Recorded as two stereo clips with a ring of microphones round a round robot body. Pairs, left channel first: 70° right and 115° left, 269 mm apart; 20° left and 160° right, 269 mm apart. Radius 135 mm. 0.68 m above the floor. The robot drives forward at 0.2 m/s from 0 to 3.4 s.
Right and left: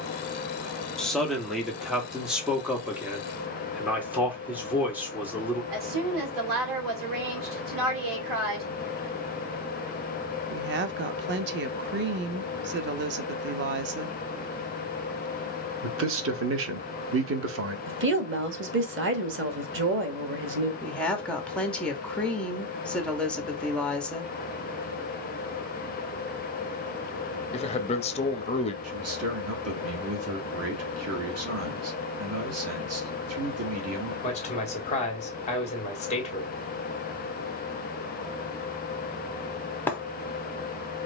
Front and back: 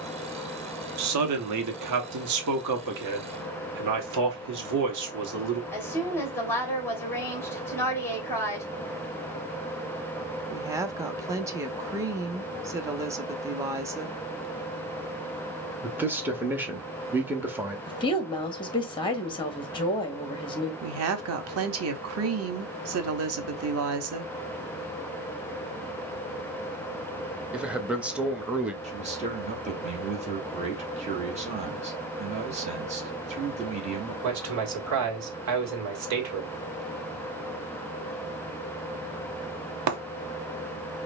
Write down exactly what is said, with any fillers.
Suddenly the captain spoke up again, and I thought his voice was a little... As soon as the ladder was arranged, Thénardier cried, "We have got plenty of cream," said Elizabeth Eliza. With this definition, we can define... The field mouse was beside himself with joy over his new... We have got plenty of cream, said Elizabeth Eliza. Eva had been stolen early. She was staring up at me with her great, curious eyes, and I sensed, through the medium... Much to my surprise, I was in my stateroom.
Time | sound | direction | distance
1.0 | a man speaking | 155° right | 1.1 m
5.7 | a woman speaking | 105° left | 2 m
10.5 | a woman speaking | 130° left | 0.5 m
15.8 | a man speaking | 120° left | 0.8 m
17.9 | a woman speaking | 90° left | 1.0 m
20.8 | a woman speaking | 155° right | 1.0 m
27.5 | a man speaking | 80° right | 0.6 m
28.8 | a man speaking | 140° left | 1.4 m
34.2 | a man speaking | 135° right | 1.7 m
39.9 | breaking glass | 150° right | 0.8 m